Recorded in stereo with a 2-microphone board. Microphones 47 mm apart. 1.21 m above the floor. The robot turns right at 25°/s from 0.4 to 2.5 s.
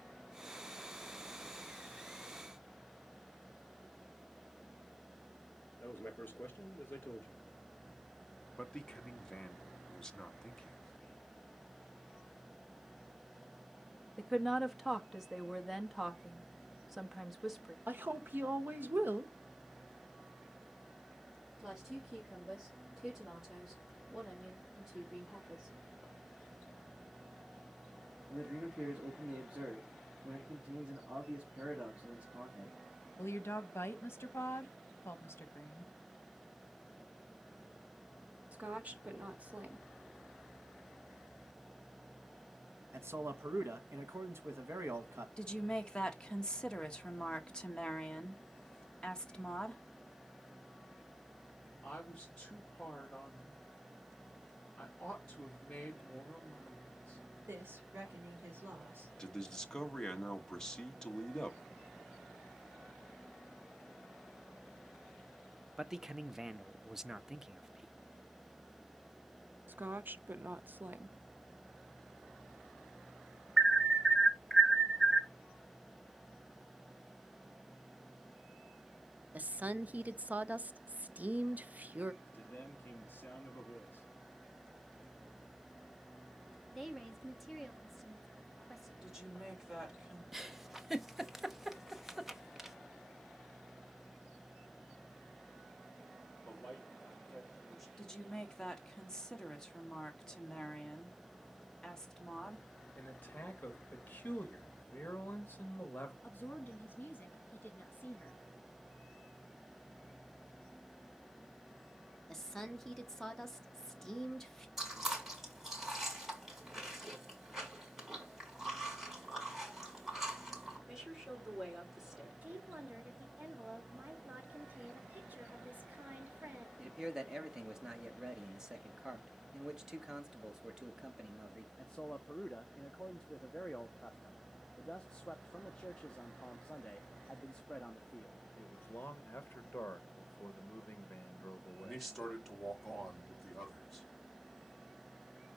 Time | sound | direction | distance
5.8 | a man speaking | 50° left (ahead or behind) | 3 m
8.6 | a man speaking | 15° left (ahead or behind) | 1.1 m
14.2 | a woman speaking | centre (ahead or behind) | 1.3 m
17.9 | a woman speaking | 50° right (ahead or behind) | 1.1 m
21.6 | a woman speaking | 10° right (ahead or behind) | 3 m
28.3 | a man speaking | 25° right (ahead or behind) | 2 m
33.2 | a woman speaking | 60° left (ahead or behind) | 1.1 m
38.5 | a woman speaking | 35° right (ahead or behind) | 1.7 m
42.9 | a man speaking | 70° right (ahead or behind) | 1.3 m
45.4 | a woman speaking | 20° left (ahead or behind) | 1.4 m
51.8 | a woman speaking | 20° left (ahead or behind) | 2.5 m
57.5 | a woman speaking | 55° right (ahead or behind) | 3 m
59.2 | a man speaking | 15° left (ahead or behind) | 1.4 m
65.8 | a man speaking | 10° right (ahead or behind) | 0.6 m
69.7 | a woman speaking | 45° right (ahead or behind) | 0.5 m
73.6 | an alarm | centre (ahead or behind) | 1.2 m
79.3 | a woman speaking | 35° right (ahead or behind) | 0.6 m
82.2 | a man speaking | 40° left (ahead or behind) | 3 m
86.7 | a woman speaking | centre (ahead or behind) | 1.6 m
89.0 | a woman speaking | 10° right (ahead or behind) | 4.5 m
90.3 | a giggle | 5° right (ahead or behind) | 0.7 m
96.5 | a man speaking | 5° left (ahead or behind) | 3.5 m
98.0 | a woman speaking | 15° left (ahead or behind) | 1.7 m
103.0 | a man speaking | 40° left (ahead or behind) | 1.7 m
106.2 | a woman speaking | 45° left (ahead or behind) | 2 m
112.3 | a woman speaking | 10° left (ahead or behind) | 1.4 m
114.8 | chewing | 5° right (ahead or behind) | 5 m
120.9 | a woman speaking | 10° right (ahead or behind) | 4.5 m
122.4 | a woman speaking | 40° right (ahead or behind) | 2 m
126.8 | a man speaking | 15° right (ahead or behind) | 1.7 m
131.8 | a man speaking | 20° left (ahead or behind) | 0.6 m
138.6 | a man speaking | 45° left (ahead or behind) | 1.1 m
141.8 | a man speaking | centre (ahead or behind) | 3.5 m